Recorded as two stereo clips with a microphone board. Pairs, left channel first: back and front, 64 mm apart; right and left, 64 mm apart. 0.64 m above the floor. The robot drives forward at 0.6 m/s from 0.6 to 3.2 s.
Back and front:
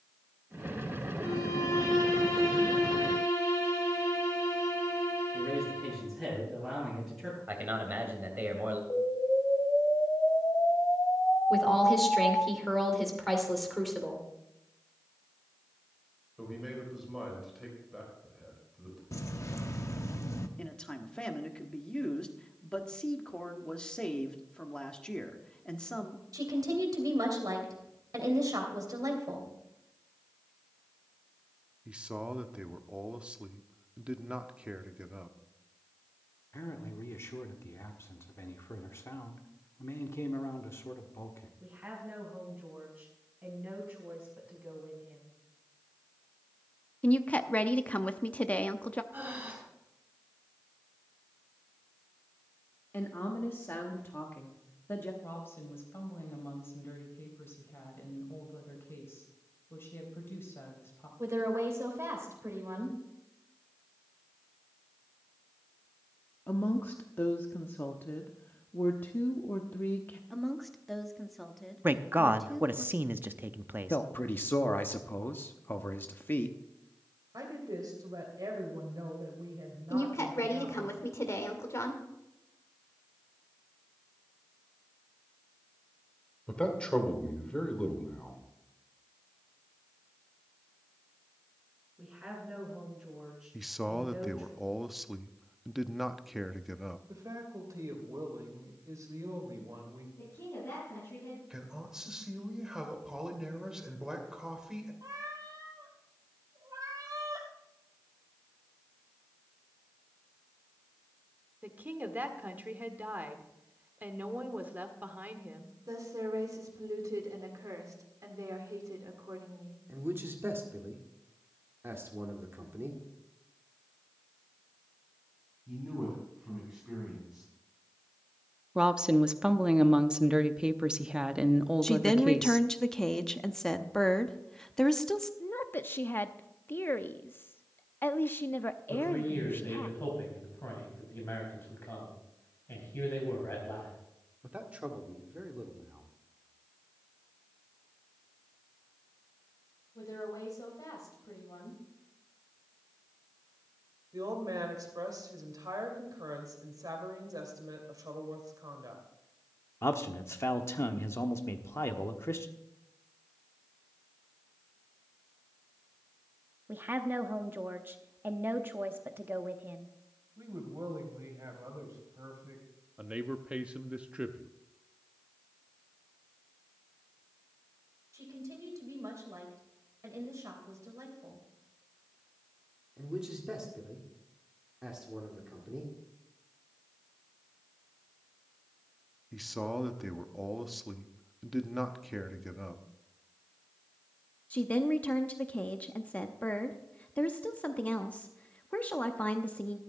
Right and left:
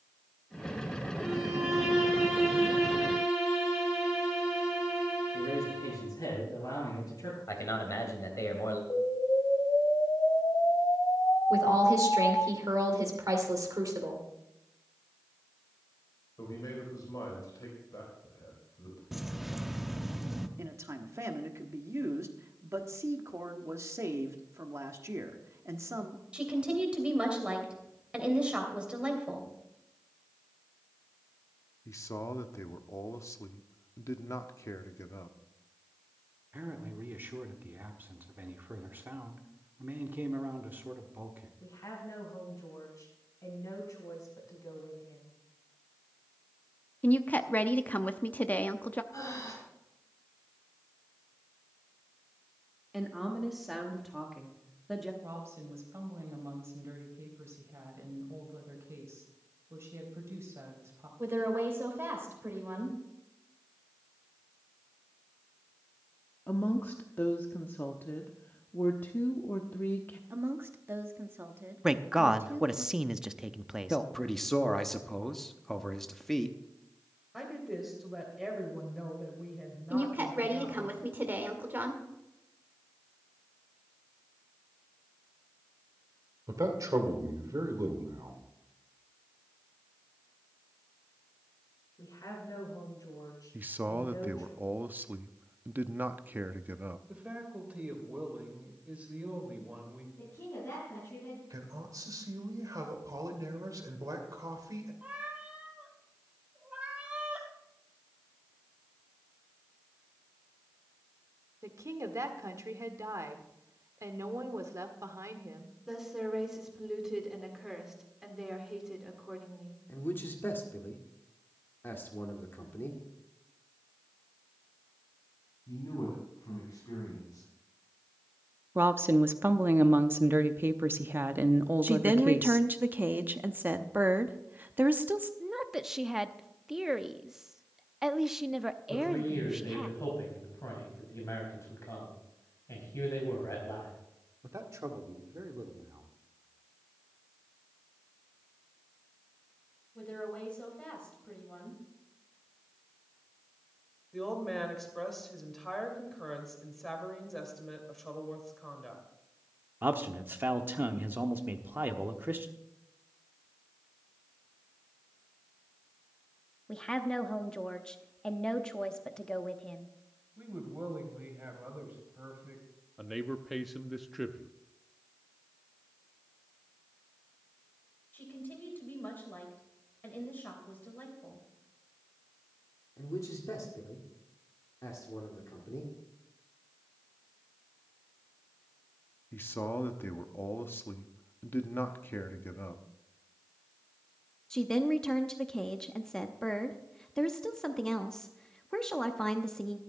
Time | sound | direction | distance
1.2 | a violin | 175° left | 5.5 m
5.3 | a man speaking | 85° right | 7.5 m
7.5 | a man speaking | 55° right | 2.5 m
8.9 | an explosion | 130° right | 1.3 m
11.5 | a woman speaking | 90° left | 2.5 m
16.4 | a man speaking | 85° right | 3.5 m
19.1 | keys jangling | 175° left | 0.8 m
20.6 | a man speaking | 110° left | 1.2 m
26.3 | a woman speaking | 20° left | 2.5 m
31.9 | a man speaking | 70° right | 0.9 m
36.5 | a man speaking | 145° left | 1.4 m
41.6 | a woman speaking | 65° right | 5.5 m
47.0 | a woman speaking | 130° right | 0.7 m
49.1 | breathing | 60° right | 6 m
52.9 | a woman speaking | 175° left | 1.2 m
55.2 | a woman speaking | 130° left | 4 m
61.2 | a woman speaking | 40° left | 3.5 m
66.5 | a woman speaking | 135° right | 0.8 m
70.3 | a woman speaking | 90° left | 1.1 m
71.8 | a man speaking | 15° left | 0.6 m
73.9 | a man speaking | 170° right | 0.8 m
77.3 | a woman speaking | 5° left | 2.5 m
79.9 | a woman speaking | 145° left | 2 m
86.5 | a man speaking | 110° left | 2 m
92.0 | a woman speaking | 80° right | 6 m
93.5 | a man speaking | 85° left | 0.5 m
97.1 | a man speaking | 25° left | 3 m
100.2 | a woman speaking | 140° right | 6.5 m
101.5 | a man speaking | 80° left | 2.5 m
105.0 | a cat meowing | 20° left | 2 m
111.6 | a woman speaking | 60° left | 1.4 m
115.9 | a woman speaking | 10° left | 2.5 m
119.9 | a man speaking | 40° right | 1.9 m
125.7 | a man speaking | 80° right | 4.5 m
128.8 | a woman speaking | 70° left | 0.6 m
131.8 | a woman speaking | 105° left | 0.6 m
135.4 | a woman speaking | 170° left | 0.6 m
138.9 | a man speaking | 130° right | 4.5 m
144.4 | a man speaking | 65° left | 1.5 m
149.9 | a woman speaking | 160° right | 4 m
154.1 | a woman speaking | 5° right | 2.5 m
159.8 | a man speaking | 140° left | 1.1 m
166.7 | a woman speaking | 20° right | 0.8 m
170.4 | a man speaking | 30° left | 3 m
173.0 | a man speaking | 5° left | 0.5 m
178.1 | a woman speaking | 35° right | 3.5 m
183.0 | a man speaking | 75° right | 2 m
189.3 | a man speaking | 85° right | 0.8 m
194.5 | a woman speaking | 155° right | 0.7 m